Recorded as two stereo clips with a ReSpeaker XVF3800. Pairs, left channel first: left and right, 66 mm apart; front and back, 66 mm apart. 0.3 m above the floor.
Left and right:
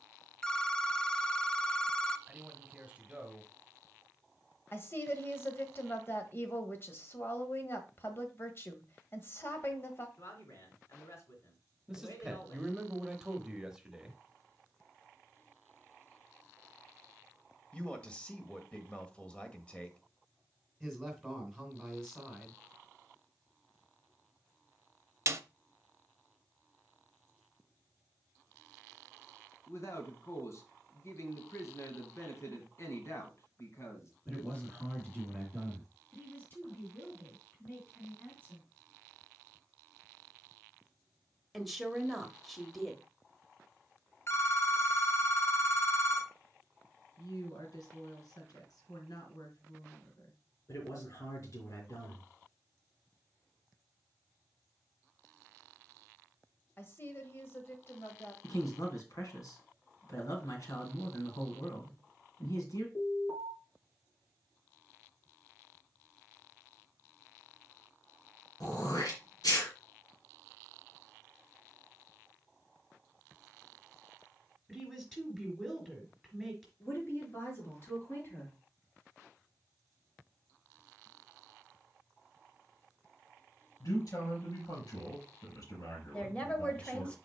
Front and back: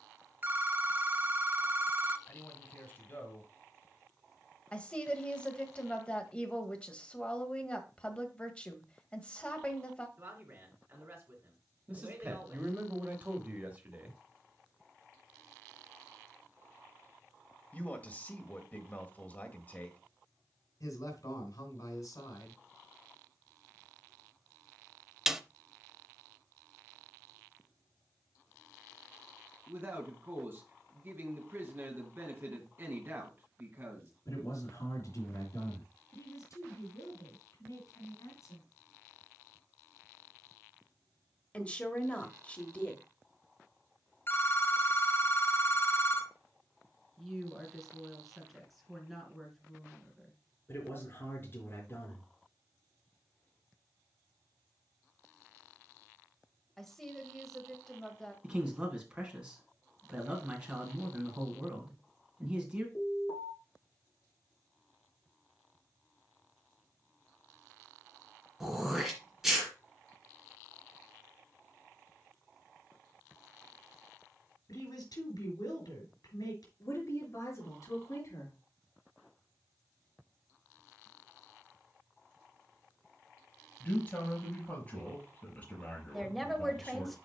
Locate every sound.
0.4 s a phone ringing: 155° left, 0.5 m
2.3 s a man speaking: 30° right, 1.8 m
4.7 s a woman speaking: 65° left, 1.3 m
10.2 s a man speaking: 130° left, 3 m
11.9 s a man speaking: 160° right, 1.1 m
17.7 s a man speaking: 35° left, 1.3 m
20.8 s a man speaking: 5° left, 3 m
25.3 s a snare drum: 100° right, 0.6 m
29.7 s a man speaking: 130° left, 2 m
34.2 s a man speaking: 25° left, 3 m
36.1 s a woman speaking: 30° left, 3 m
41.5 s a woman speaking: 5° right, 1.3 m
44.3 s a phone ringing: 50° left, 1.1 m
47.2 s a woman speaking: 90° left, 3 m
50.7 s a man speaking: 55° left, 4.5 m
56.8 s a woman speaking: 85° left, 1.4 m
58.4 s a man speaking: 110° left, 3 m
63.0 s an alarm: 40° left, 5 m
68.6 s throat clearing: 95° left, 3 m
74.7 s a woman speaking: 5° left, 4.5 m
76.8 s a woman speaking: 40° left, 5 m
83.8 s a man speaking: 65° left, 4.5 m
86.1 s a woman speaking: 90° left, 1.3 m